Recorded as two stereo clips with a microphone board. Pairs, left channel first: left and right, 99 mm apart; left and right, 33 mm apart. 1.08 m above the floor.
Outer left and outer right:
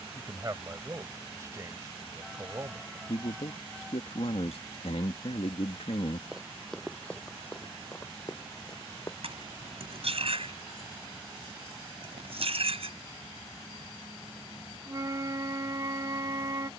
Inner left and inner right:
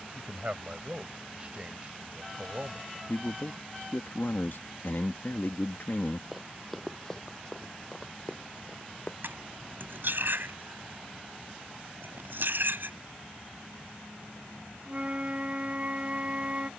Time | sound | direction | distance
0.1 | a man speaking | 30° right (ahead or behind) | ?
3.1 | a man speaking | 80° left | ?
6.3 | running footsteps | 5° right (ahead or behind) | ?
9.2 | cutlery clinking | 75° right (ahead or behind) | ?
14.9 | a flute | 35° right (ahead or behind) | ?